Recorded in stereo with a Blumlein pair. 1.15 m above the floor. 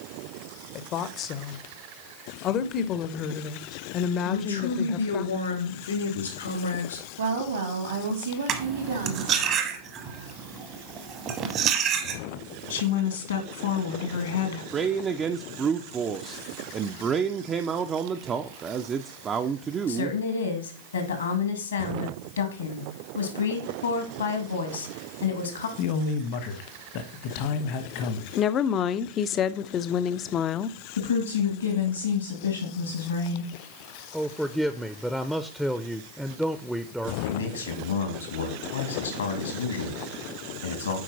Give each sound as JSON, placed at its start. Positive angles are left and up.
{"t": 0.8, "sound": "a woman speaking", "azimuth_deg": 35, "distance_m": 0.8}
{"t": 4.2, "sound": "a man speaking", "azimuth_deg": 70, "distance_m": 2.0}
{"t": 7.2, "sound": "a woman speaking", "azimuth_deg": -70, "distance_m": 1.7}
{"t": 8.5, "sound": "cutlery clinking", "azimuth_deg": -30, "distance_m": 1.0}
{"t": 12.7, "sound": "a woman speaking", "azimuth_deg": 60, "distance_m": 1.6}
{"t": 14.7, "sound": "a man speaking", "azimuth_deg": -25, "distance_m": 0.5}
{"t": 19.9, "sound": "a woman speaking", "azimuth_deg": 70, "distance_m": 1.9}
{"t": 25.8, "sound": "a man speaking", "azimuth_deg": 45, "distance_m": 1.1}
{"t": 28.4, "sound": "a woman speaking", "azimuth_deg": 30, "distance_m": 0.6}
{"t": 31.0, "sound": "a woman speaking", "azimuth_deg": 65, "distance_m": 1.8}
{"t": 34.1, "sound": "a man speaking", "azimuth_deg": 0, "distance_m": 0.7}
{"t": 37.2, "sound": "a man speaking", "azimuth_deg": 70, "distance_m": 1.9}